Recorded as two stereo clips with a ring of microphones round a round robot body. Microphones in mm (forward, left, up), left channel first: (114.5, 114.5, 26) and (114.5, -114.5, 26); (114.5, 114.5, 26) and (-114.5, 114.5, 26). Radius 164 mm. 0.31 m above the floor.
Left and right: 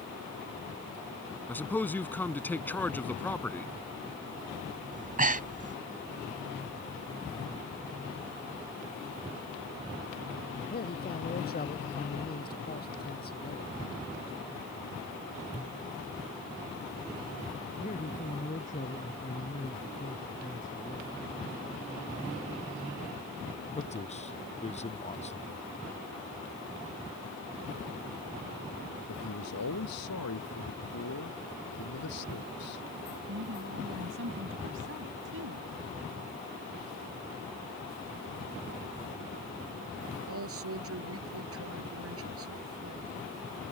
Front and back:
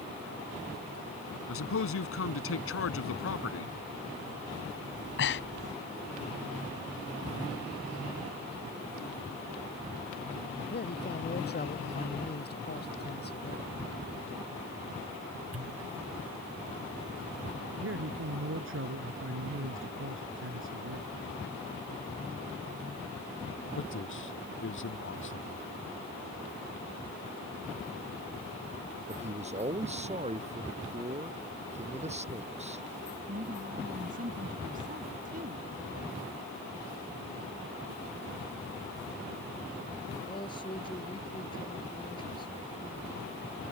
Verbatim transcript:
I suppose you've come to take charge of the property. Yeah, he found more trouble finding means to cross the Tennessee River. Here he found more trouble finding means to cross the Tennessee River. But this is impossible. But he was always sorry for the poor and the mistakes. Maybe you've done something for yourself, too. All soldier weekly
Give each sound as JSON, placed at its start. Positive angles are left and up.
{"t": 1.5, "sound": "a man speaking", "azimuth_deg": 10}
{"t": 4.9, "sound": "breathing", "azimuth_deg": -40}
{"t": 10.7, "sound": "a man speaking", "azimuth_deg": 45}
{"t": 15.5, "sound": "a pop", "azimuth_deg": 165}
{"t": 17.8, "sound": "a man speaking", "azimuth_deg": 155}
{"t": 23.8, "sound": "a man speaking", "azimuth_deg": 30}
{"t": 29.1, "sound": "a man speaking", "azimuth_deg": 120}
{"t": 33.3, "sound": "a woman speaking", "azimuth_deg": -120}
{"t": 40.3, "sound": "a man speaking", "azimuth_deg": -75}